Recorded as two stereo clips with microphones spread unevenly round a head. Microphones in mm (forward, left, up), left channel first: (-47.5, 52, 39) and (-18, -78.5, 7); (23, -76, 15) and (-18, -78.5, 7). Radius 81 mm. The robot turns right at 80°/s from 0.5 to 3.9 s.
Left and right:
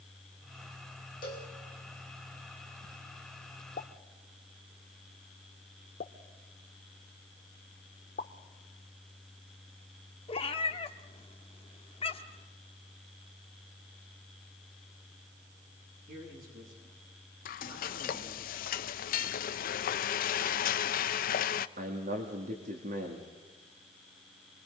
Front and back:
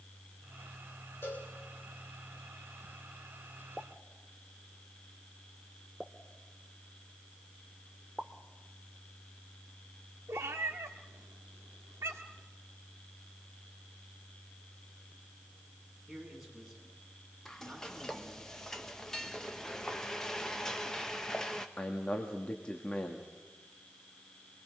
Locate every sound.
1.2 s a cowbell: 65° left, 3.5 m; by 1.5 s 85° left, 3.5 m
3.8 s a pop: 80° left, 1.0 m; by 10.5 s 90° left, 1.0 m
10.3 s a cat meowing: 150° left, 1.1 m
16.1 s a man speaking: 90° right, 9.5 m
17.4 s frying: 90° left, 0.5 m
21.8 s a man speaking: 60° right, 1.9 m